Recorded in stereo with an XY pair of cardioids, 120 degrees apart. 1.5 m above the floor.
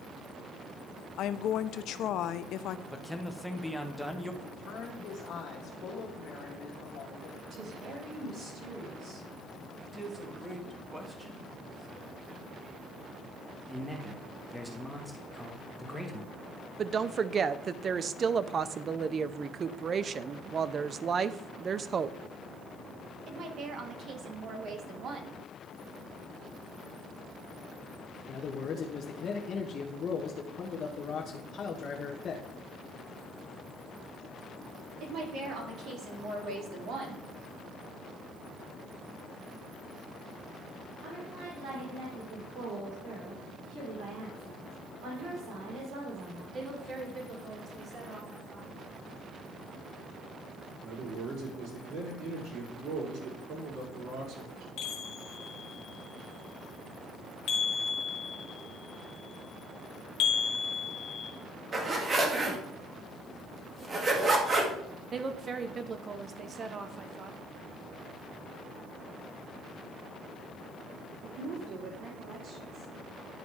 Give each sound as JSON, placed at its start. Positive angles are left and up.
{"t": 1.2, "sound": "a woman speaking", "azimuth_deg": 65, "distance_m": 0.6}
{"t": 2.9, "sound": "a man speaking", "azimuth_deg": 0, "distance_m": 1.1}
{"t": 4.4, "sound": "a woman speaking", "azimuth_deg": 60, "distance_m": 1.9}
{"t": 7.5, "sound": "a woman speaking", "azimuth_deg": -45, "distance_m": 4.5}
{"t": 9.8, "sound": "a man speaking", "azimuth_deg": -20, "distance_m": 1.9}
{"t": 13.7, "sound": "a man speaking", "azimuth_deg": 0, "distance_m": 1.6}
{"t": 16.8, "sound": "a woman speaking", "azimuth_deg": -40, "distance_m": 0.5}
{"t": 23.3, "sound": "a woman speaking", "azimuth_deg": -50, "distance_m": 1.6}
{"t": 28.3, "sound": "a man speaking", "azimuth_deg": 45, "distance_m": 1.2}
{"t": 35.0, "sound": "a woman speaking", "azimuth_deg": -55, "distance_m": 3.5}
{"t": 41.0, "sound": "a woman speaking", "azimuth_deg": -65, "distance_m": 4.0}
{"t": 46.5, "sound": "a woman speaking", "azimuth_deg": -35, "distance_m": 3.0}
{"t": 50.8, "sound": "a man speaking", "azimuth_deg": -55, "distance_m": 5.0}
{"t": 54.8, "sound": "a chime", "azimuth_deg": 70, "distance_m": 1.6}
{"t": 61.7, "sound": "a zipper", "azimuth_deg": -30, "distance_m": 1.9}
{"t": 65.1, "sound": "a woman speaking", "azimuth_deg": -40, "distance_m": 1.1}
{"t": 71.2, "sound": "a woman speaking", "azimuth_deg": -65, "distance_m": 1.5}